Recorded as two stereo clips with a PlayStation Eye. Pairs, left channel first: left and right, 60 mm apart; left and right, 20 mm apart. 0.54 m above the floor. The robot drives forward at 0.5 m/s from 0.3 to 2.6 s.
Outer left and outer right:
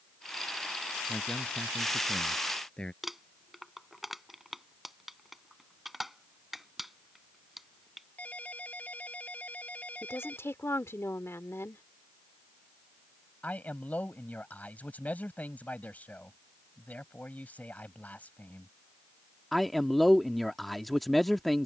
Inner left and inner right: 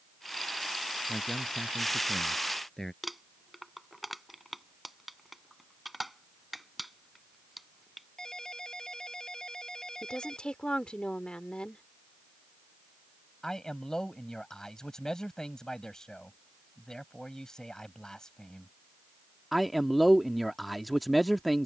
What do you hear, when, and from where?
1.1 s a man speaking: 20° left (ahead or behind); by 2.9 s 15° left (ahead or behind)
3.0 s crumpling: centre (ahead or behind)
8.2 s a ringtone: 30° left (ahead or behind)
10.0 s a woman speaking: 50° left (ahead or behind)
13.4 s a man speaking: 25° left (ahead or behind)
19.5 s a man speaking: 5° left (ahead or behind)